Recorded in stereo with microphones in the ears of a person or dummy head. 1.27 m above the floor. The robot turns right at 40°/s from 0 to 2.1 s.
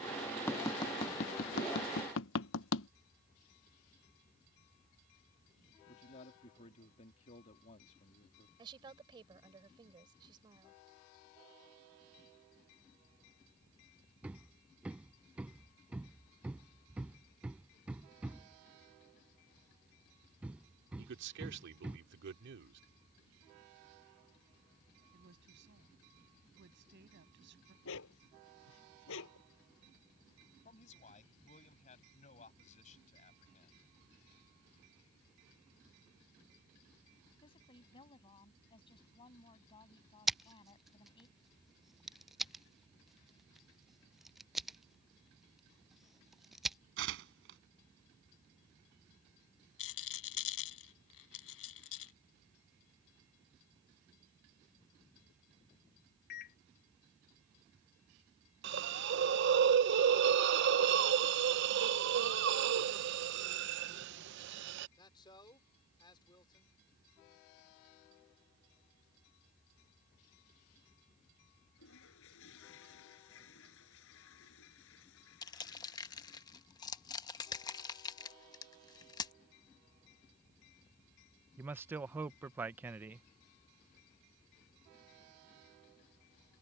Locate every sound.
0.5 s tapping: 10° left (ahead or behind); by 2.9 s 70° left (ahead or behind)
5.9 s a man speaking: 35° left (ahead or behind)
8.6 s a woman speaking: 30° right (ahead or behind)
14.2 s hammering: 10° right (ahead or behind)
21.0 s a man speaking: 75° right (ahead or behind)
25.1 s a woman speaking: 75° right (ahead or behind)
27.9 s a dog barking: 65° left (ahead or behind)
30.6 s a man speaking: 40° left (ahead or behind)
37.4 s a woman speaking: 25° left (ahead or behind)
40.3 s scissors: 5° right (ahead or behind)
47.0 s tearing paper: 75° right (ahead or behind)
49.8 s a rattle: 75° left (ahead or behind)
56.3 s a microwave: 50° left (ahead or behind)
58.6 s a hiss: 70° right (ahead or behind)
65.0 s a man speaking: 25° left (ahead or behind)
71.8 s a toilet flushing: 70° left (ahead or behind)
75.4 s crushing: 20° left (ahead or behind)
81.6 s a man speaking: 15° right (ahead or behind)